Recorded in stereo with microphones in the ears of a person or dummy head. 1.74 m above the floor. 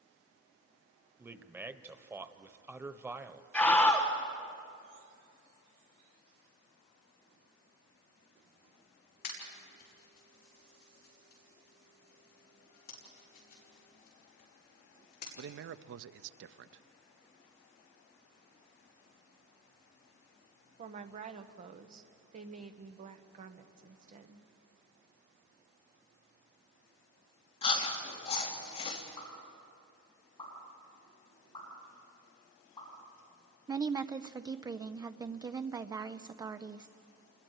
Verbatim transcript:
Lig Magda fought with utter violence. But in Mariposa, it's different. For my bridal clothes, they made me black garments instead. Many methods for deep breathing have been given by various authorities.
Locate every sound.
1.2 s a man speaking: 15° right (ahead or behind), 0.9 m
3.5 s a scream: 15° left (ahead or behind), 1.1 m
9.2 s a pop: 55° left (ahead or behind), 5 m
15.4 s a man speaking: 65° right (ahead or behind), 0.6 m
20.8 s a woman speaking: 35° right (ahead or behind), 1.0 m
27.6 s chewing: 40° left (ahead or behind), 2 m
29.2 s a pop: 25° left (ahead or behind), 9.5 m
33.7 s a woman speaking: 15° right (ahead or behind), 0.5 m